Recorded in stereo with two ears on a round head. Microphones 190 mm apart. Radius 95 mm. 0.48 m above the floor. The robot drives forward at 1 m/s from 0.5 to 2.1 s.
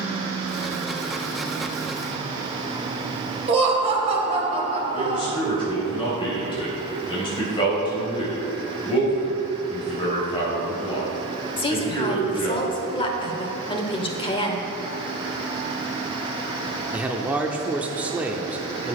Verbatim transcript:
If spiritual cannot be imitated, then to be felt and lived, woven into the very fabric of life. Season how with salt, black pepper, and a pinch of cayenne. They had a large force of slaves, and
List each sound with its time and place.
3.5 s laughter: 30° right (ahead or behind), 2.5 m
4.9 s a man speaking: 25° left (ahead or behind), 3 m
11.6 s a woman speaking: 25° left (ahead or behind), 1.2 m
16.9 s a man speaking: 5° right (ahead or behind), 0.9 m